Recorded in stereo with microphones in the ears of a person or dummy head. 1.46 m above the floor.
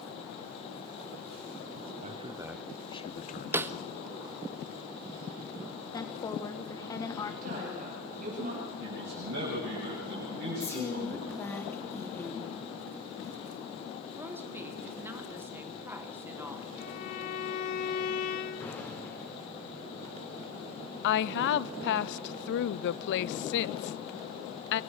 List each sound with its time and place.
2.0 s a man speaking: 35° right (ahead or behind), 1.2 m; by 4.5 s 70° left (ahead or behind), 2.5 m
3.5 s a snare drum: 15° right (ahead or behind), 0.8 m
5.9 s a woman speaking: 25° left (ahead or behind), 3 m
7.4 s a woman speaking: 50° right (ahead or behind), 7 m
8.8 s a man speaking: 50° right (ahead or behind), 7.5 m
10.6 s a woman speaking: 15° left (ahead or behind), 3.5 m
14.2 s a woman speaking: 15° right (ahead or behind), 2.5 m
16.8 s a violin: 40° left (ahead or behind), 1.0 m
18.6 s an explosion: 15° left (ahead or behind), 6 m
21.0 s a woman speaking: 65° left (ahead or behind), 0.7 m